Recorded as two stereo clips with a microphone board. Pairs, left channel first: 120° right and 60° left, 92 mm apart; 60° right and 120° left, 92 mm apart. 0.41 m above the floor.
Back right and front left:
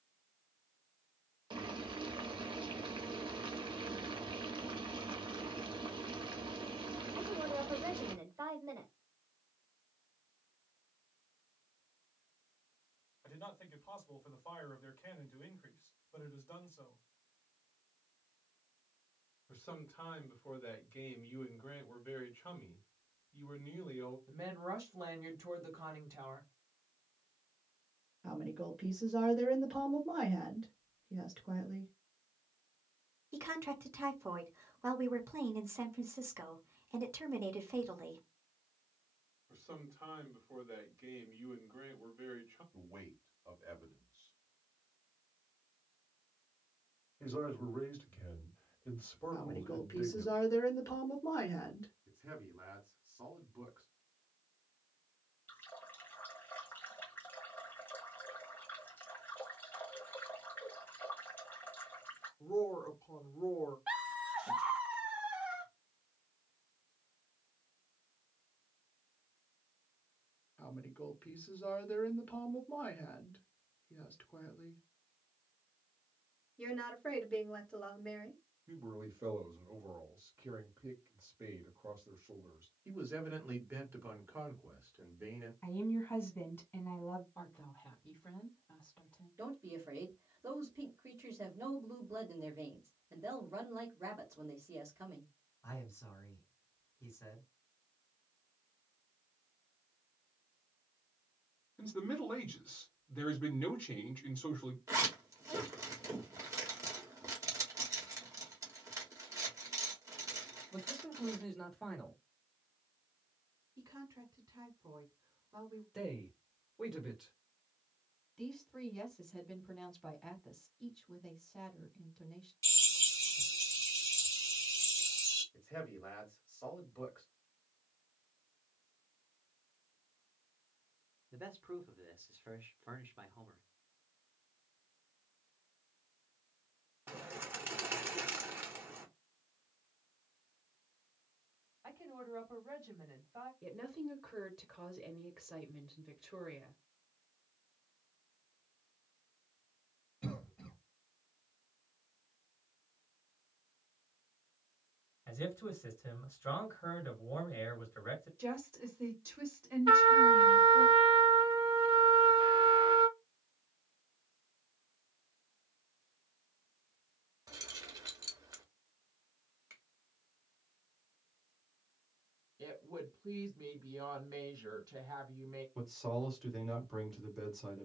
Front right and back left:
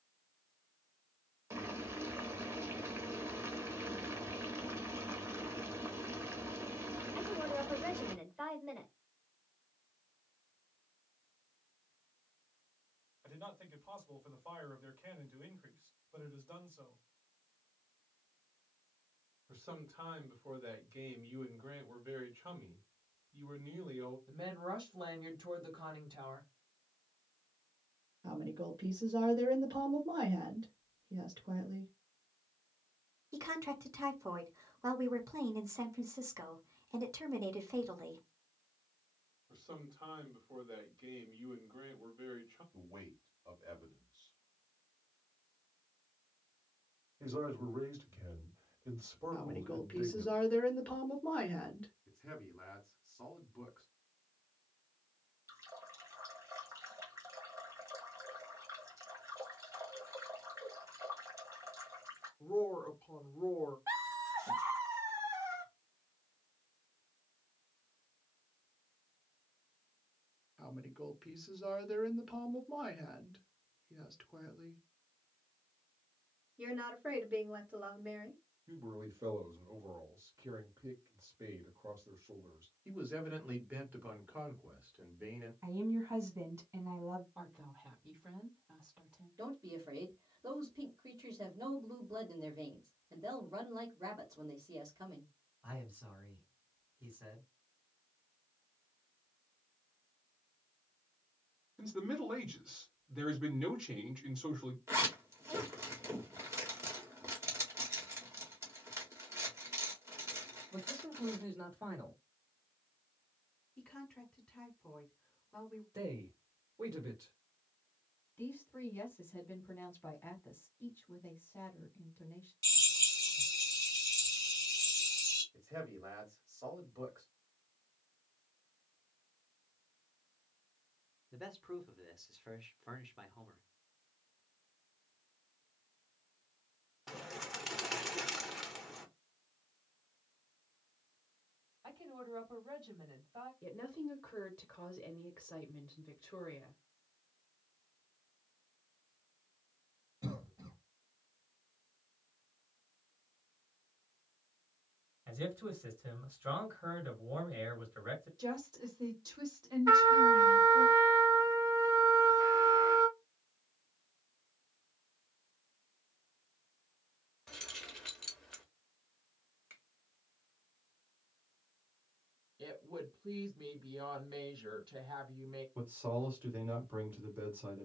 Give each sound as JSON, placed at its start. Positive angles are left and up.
{"t": 1.5, "sound": "boiling", "azimuth_deg": 65, "distance_m": 0.8}
{"t": 7.2, "sound": "a woman speaking", "azimuth_deg": 45, "distance_m": 1.4}
{"t": 13.2, "sound": "a man speaking", "azimuth_deg": 180, "distance_m": 2.0}
{"t": 19.5, "sound": "a man speaking", "azimuth_deg": 175, "distance_m": 1.9}
{"t": 24.3, "sound": "a woman speaking", "azimuth_deg": 110, "distance_m": 2.0}
{"t": 28.2, "sound": "a woman speaking", "azimuth_deg": 145, "distance_m": 1.1}
{"t": 33.3, "sound": "a woman speaking", "azimuth_deg": 95, "distance_m": 0.9}
{"t": 39.5, "sound": "a man speaking", "azimuth_deg": 115, "distance_m": 1.8}
{"t": 42.7, "sound": "a man speaking", "azimuth_deg": 105, "distance_m": 1.9}
{"t": 47.2, "sound": "a man speaking", "azimuth_deg": 175, "distance_m": 2.0}
{"t": 49.3, "sound": "a woman speaking", "azimuth_deg": -125, "distance_m": 0.9}
{"t": 52.1, "sound": "a man speaking", "azimuth_deg": 15, "distance_m": 1.5}
{"t": 55.5, "sound": "a running tap", "azimuth_deg": 175, "distance_m": 1.2}
{"t": 62.4, "sound": "a woman speaking", "azimuth_deg": -110, "distance_m": 1.0}
{"t": 63.9, "sound": "laughter", "azimuth_deg": 125, "distance_m": 1.1}
{"t": 70.6, "sound": "a woman speaking", "azimuth_deg": -150, "distance_m": 0.8}
{"t": 76.6, "sound": "a woman speaking", "azimuth_deg": 175, "distance_m": 1.2}
{"t": 78.7, "sound": "a man speaking", "azimuth_deg": 95, "distance_m": 1.2}
{"t": 82.8, "sound": "a man speaking", "azimuth_deg": 75, "distance_m": 1.2}
{"t": 85.6, "sound": "a woman speaking", "azimuth_deg": 175, "distance_m": 2.0}
{"t": 87.3, "sound": "a woman speaking", "azimuth_deg": 180, "distance_m": 1.4}
{"t": 89.4, "sound": "a woman speaking", "azimuth_deg": 95, "distance_m": 1.5}
{"t": 95.6, "sound": "a man speaking", "azimuth_deg": -175, "distance_m": 2.0}
{"t": 101.8, "sound": "a man speaking", "azimuth_deg": -165, "distance_m": 1.5}
{"t": 104.9, "sound": "a zipper", "azimuth_deg": 80, "distance_m": 1.3}
{"t": 110.7, "sound": "a man speaking", "azimuth_deg": 150, "distance_m": 1.6}
{"t": 113.8, "sound": "a woman speaking", "azimuth_deg": 15, "distance_m": 1.2}
{"t": 115.9, "sound": "a man speaking", "azimuth_deg": 145, "distance_m": 1.1}
{"t": 118.4, "sound": "a woman speaking", "azimuth_deg": -40, "distance_m": 1.1}
{"t": 122.6, "sound": "a drill", "azimuth_deg": -85, "distance_m": 1.0}
{"t": 125.5, "sound": "a man speaking", "azimuth_deg": 165, "distance_m": 1.8}
{"t": 131.3, "sound": "a man speaking", "azimuth_deg": 40, "distance_m": 0.8}
{"t": 137.1, "sound": "a bird", "azimuth_deg": 35, "distance_m": 0.8}
{"t": 141.8, "sound": "a woman speaking", "azimuth_deg": 110, "distance_m": 2.0}
{"t": 143.6, "sound": "a woman speaking", "azimuth_deg": -10, "distance_m": 0.9}
{"t": 150.2, "sound": "a cough", "azimuth_deg": 160, "distance_m": 1.6}
{"t": 155.3, "sound": "a man speaking", "azimuth_deg": 180, "distance_m": 2.5}
{"t": 158.4, "sound": "a woman speaking", "azimuth_deg": 115, "distance_m": 1.8}
{"t": 159.9, "sound": "a trumpet", "azimuth_deg": 70, "distance_m": 0.9}
{"t": 167.5, "sound": "keys jangling", "azimuth_deg": 25, "distance_m": 0.8}
{"t": 169.7, "sound": "a finger snap", "azimuth_deg": 80, "distance_m": 1.3}
{"t": 172.6, "sound": "a woman speaking", "azimuth_deg": 110, "distance_m": 2.0}
{"t": 175.8, "sound": "a man speaking", "azimuth_deg": 145, "distance_m": 1.5}